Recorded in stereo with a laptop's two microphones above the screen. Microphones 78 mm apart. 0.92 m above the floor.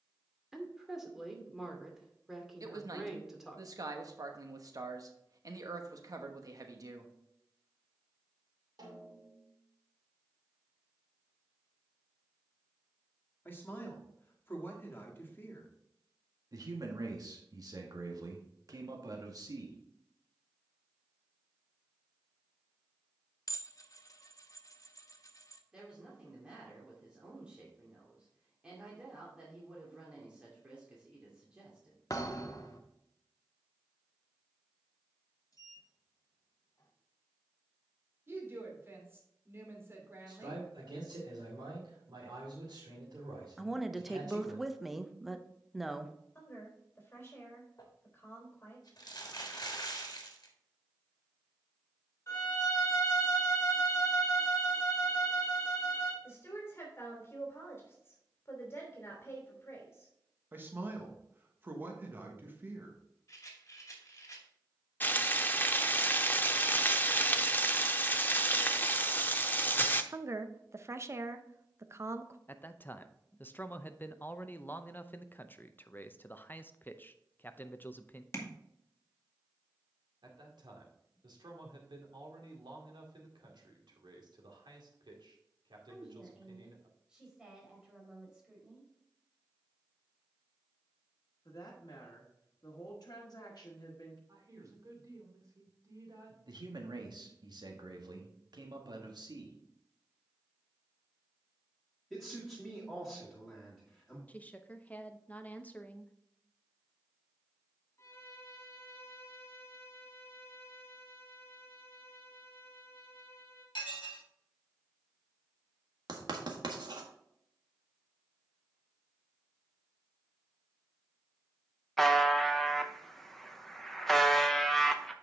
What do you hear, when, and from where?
0.5 s a woman speaking: 5° right (ahead or behind), 2 m
2.6 s a man speaking: 50° right (ahead or behind), 1.0 m
8.8 s a snare drum: 65° right (ahead or behind), 2.5 m
13.4 s a man speaking: 30° left (ahead or behind), 1.6 m
16.5 s a man speaking: 55° right (ahead or behind), 1.5 m
23.5 s dishes clattering: 45° left (ahead or behind), 0.8 m
25.7 s a woman speaking: 15° right (ahead or behind), 2.5 m
32.1 s a thud: 50° left (ahead or behind), 0.8 m
35.5 s a sliding door: 50° left (ahead or behind), 0.9 m
38.3 s a woman speaking: 35° right (ahead or behind), 3 m
40.3 s a man speaking: 65° right (ahead or behind), 2.5 m
43.6 s a woman speaking: centre (ahead or behind), 0.6 m
46.4 s a woman speaking: 20° left (ahead or behind), 4 m
47.8 s crumpling: 60° left (ahead or behind), 1.4 m
52.3 s a violin: 40° left (ahead or behind), 2.5 m
56.2 s a woman speaking: 30° left (ahead or behind), 3 m
60.5 s a man speaking: 25° right (ahead or behind), 1.1 m
63.3 s a rattle: 40° left (ahead or behind), 2.5 m
65.0 s frying: 25° left (ahead or behind), 0.6 m
70.1 s a woman speaking: 35° right (ahead or behind), 0.5 m
72.5 s a man speaking: 25° left (ahead or behind), 0.5 m
78.3 s tapping: 35° left (ahead or behind), 1.9 m
80.2 s a man speaking: 80° right, 2 m
85.9 s a woman speaking: 10° right (ahead or behind), 4 m
91.5 s a woman speaking: 60° left (ahead or behind), 1.2 m
94.3 s a woman speaking: 50° right (ahead or behind), 2 m
96.5 s a man speaking: 65° right (ahead or behind), 1.4 m
102.1 s a man speaking: 5° left (ahead or behind), 2 m
104.3 s a woman speaking: 20° left (ahead or behind), 0.6 m
108.0 s a violin: 35° left (ahead or behind), 1.5 m
113.8 s dishes clattering: 80° left, 1.1 m
116.1 s writing: 70° right (ahead or behind), 1.4 m
122.0 s a buzzer: 5° left (ahead or behind), 0.6 m